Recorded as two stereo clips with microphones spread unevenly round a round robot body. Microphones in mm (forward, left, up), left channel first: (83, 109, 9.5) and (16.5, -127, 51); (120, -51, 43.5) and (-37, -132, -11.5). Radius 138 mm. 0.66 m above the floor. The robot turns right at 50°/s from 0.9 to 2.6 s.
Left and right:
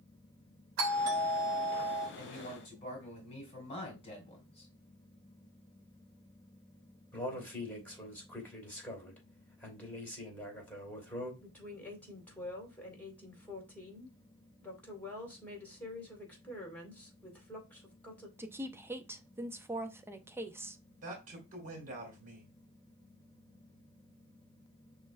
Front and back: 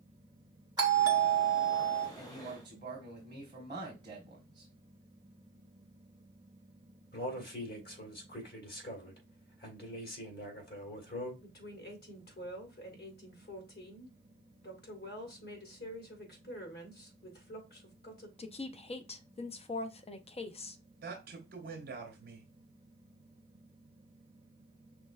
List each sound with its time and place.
0.8 s a doorbell: 95° right, 3.5 m; by 2.1 s 35° right, 3.5 m
2.2 s a man speaking: 120° left, 1.9 m; by 4.7 s 140° left, 1.9 m
7.1 s a man speaking: 5° right, 2.5 m
11.4 s a woman speaking: 5° right, 2 m
18.4 s a woman speaking: 15° right, 0.6 m
21.0 s a man speaking: 170° right, 2 m